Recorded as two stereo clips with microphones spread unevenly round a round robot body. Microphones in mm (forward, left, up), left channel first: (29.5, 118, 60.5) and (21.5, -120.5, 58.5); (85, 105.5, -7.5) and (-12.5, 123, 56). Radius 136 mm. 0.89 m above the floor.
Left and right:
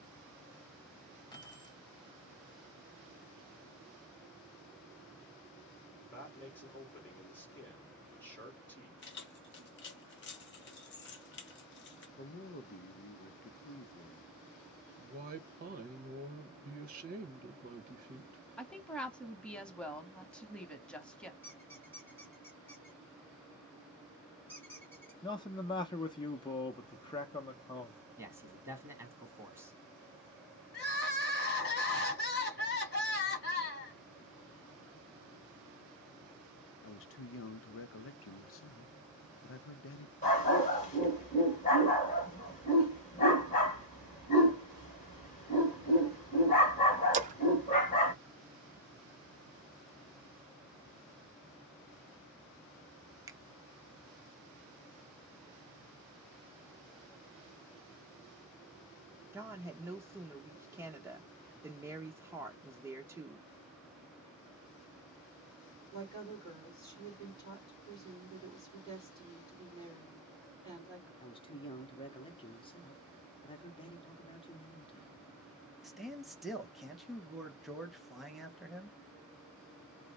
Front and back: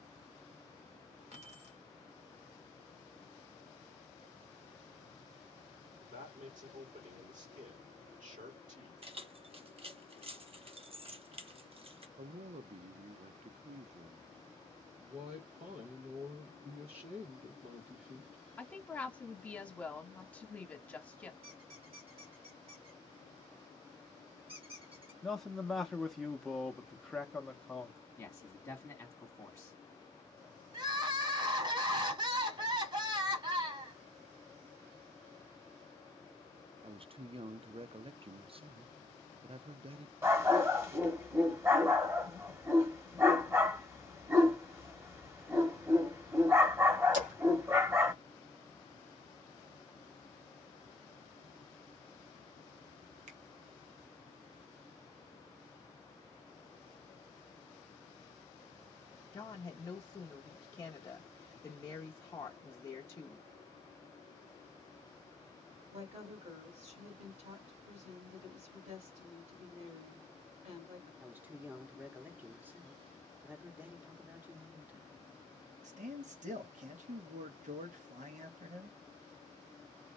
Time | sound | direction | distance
1.3 | keys jangling | 160° left | 1.7 m
6.0 | a man speaking | 170° left | 2 m
9.0 | keys jangling | 135° left | 0.8 m
12.2 | a man speaking | 135° left | 0.5 m
15.0 | a woman speaking | 130° right | 0.9 m
18.6 | a woman speaking | 5° left | 1.2 m
21.4 | a squeak | 170° left | 1.2 m
25.2 | a man speaking | 25° left | 0.7 m
28.2 | a man speaking | 15° right | 1.1 m
30.7 | crying | 140° left | 1.5 m
36.8 | a man speaking | 115° left | 0.5 m
40.2 | a dog barking | 145° left | 1.0 m
47.1 | a splash | 155° right | 0.6 m
53.3 | a finger snap | 160° right | 0.5 m
59.3 | a woman speaking | 15° right | 0.7 m
65.9 | a woman speaking | 160° left | 2 m
71.2 | a man speaking | 45° left | 1.0 m
75.8 | a man speaking | straight behind | 0.8 m